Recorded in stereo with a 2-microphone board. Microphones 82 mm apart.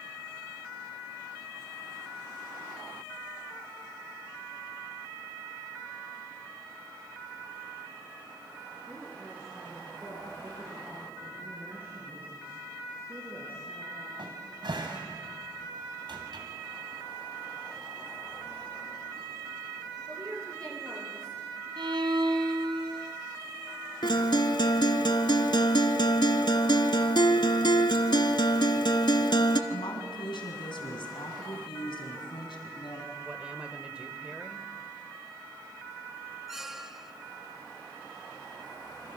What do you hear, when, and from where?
8.9 s a woman speaking: 15° right (ahead or behind), 6.5 m
14.2 s a cupboard door: 65° right (ahead or behind), 3 m
20.1 s a woman speaking: 45° right (ahead or behind), 7 m
21.8 s a violin: 70° right (ahead or behind), 2 m
24.0 s a guitar: 65° left (ahead or behind), 1.4 m
29.7 s a woman speaking: 70° left (ahead or behind), 3 m
33.2 s a woman speaking: 15° right (ahead or behind), 1.2 m
36.5 s a squeak: 5° right (ahead or behind), 0.9 m